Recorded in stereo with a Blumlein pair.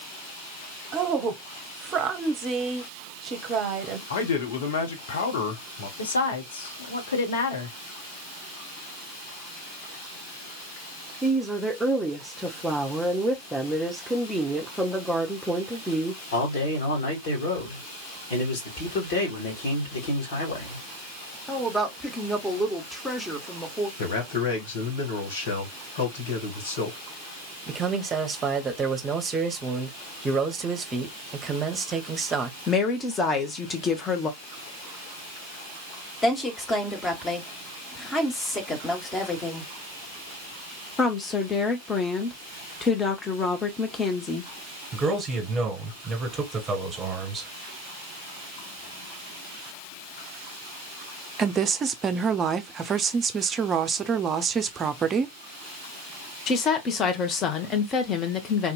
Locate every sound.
0.9 s a woman speaking: 30° right, 0.9 m
4.1 s a man speaking: 60° left, 1.1 m
6.0 s a woman speaking: 65° left, 1.0 m
11.2 s a woman speaking: 5° right, 0.9 m
16.3 s a man speaking: 50° left, 2.5 m
21.5 s a woman speaking: 5° left, 1.4 m
24.0 s a man speaking: 60° left, 1.6 m
27.7 s a man speaking: 20° right, 1.1 m
32.7 s a woman speaking: 20° left, 1.1 m
36.2 s a woman speaking: 15° left, 1.5 m
41.0 s a woman speaking: 20° left, 1.2 m
44.9 s a man speaking: 20° right, 1.7 m
51.4 s a woman speaking: 20° right, 0.6 m
56.5 s a woman speaking: 30° left, 1.2 m